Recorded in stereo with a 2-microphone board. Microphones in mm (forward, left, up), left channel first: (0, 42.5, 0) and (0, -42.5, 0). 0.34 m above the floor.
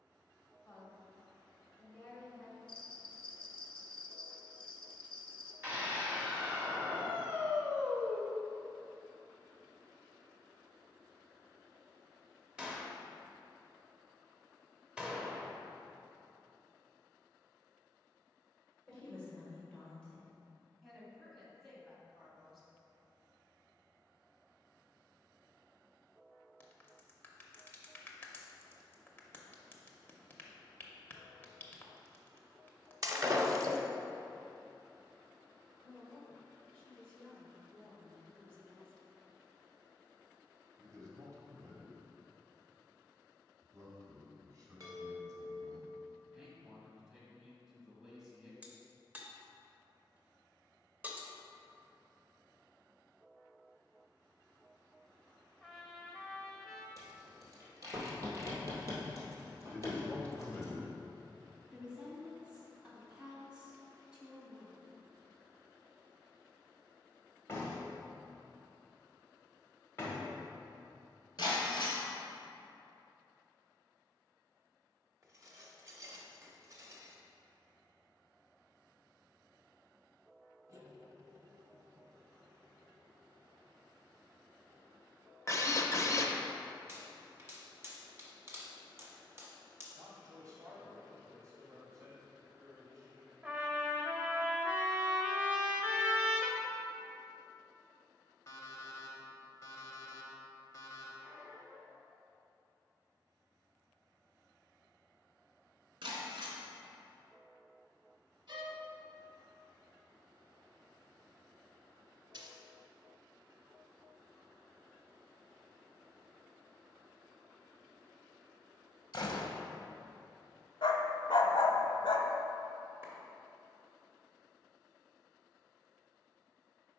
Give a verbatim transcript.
But he was nothing daunted. And a pertinent thing about Carlos. No wonder. She was young, warm, and he was handsome. It is not permitted. Welcome, Shackleton. Hank wanted to take me to the lazy igloo. It is not permitted. The resemblance of a palace to a woman. Doctor Joe Scarborough is the representative here of Michigan.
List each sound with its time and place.
0.7 s a woman speaking: 20° left (ahead or behind), 1.5 m
2.7 s a bell: 80° left, 0.5 m
5.6 s a scream: 30° right (ahead or behind), 1.3 m
12.6 s a gunshot: 10° right (ahead or behind), 0.9 m
18.9 s a woman speaking: 10° left (ahead or behind), 1.5 m
20.8 s a woman speaking: centre (ahead or behind), 1.9 m
26.6 s a crack: 20° left (ahead or behind), 0.7 m
33.0 s breaking glass: 40° right (ahead or behind), 0.8 m
35.8 s a woman speaking: 15° left (ahead or behind), 1.0 m
40.8 s a man speaking: 40° right (ahead or behind), 1.8 m
44.8 s a chime: 45° right (ahead or behind), 1.2 m
46.3 s a man speaking: 5° right (ahead or behind), 2.0 m
48.6 s a crack: 20° right (ahead or behind), 0.8 m
55.6 s a trumpet: centre (ahead or behind), 0.7 m
57.0 s a rattle: 40° right (ahead or behind), 1.9 m
59.7 s a man speaking: 20° left (ahead or behind), 1.0 m
61.7 s a woman speaking: 10° right (ahead or behind), 1.9 m
67.5 s a door slam: 30° left (ahead or behind), 1.4 m
71.4 s breaking glass: 50° left (ahead or behind), 1.9 m
75.2 s dishes clattering: 40° right (ahead or behind), 0.8 m
80.7 s cutlery clinking: 40° right (ahead or behind), 0.8 m
85.5 s a drill: 35° left (ahead or behind), 0.6 m
86.9 s a pop: 30° right (ahead or behind), 1.3 m
90.0 s a man speaking: 40° right (ahead or behind), 1.2 m
93.4 s a trumpet: 15° right (ahead or behind), 1.0 m
98.5 s an alarm clock: 35° left (ahead or behind), 0.9 m
101.2 s a squeak: 15° right (ahead or behind), 1.5 m
106.0 s breaking glass: 75° right (ahead or behind), 1.2 m
108.5 s a violin: 65° right (ahead or behind), 1.6 m
112.3 s a dropped coin: 70° right (ahead or behind), 0.9 m
119.1 s a gunshot: 55° left (ahead or behind), 0.6 m
120.8 s a dog barking: 75° left (ahead or behind), 0.5 m
123.0 s a clap: 25° right (ahead or behind), 1.3 m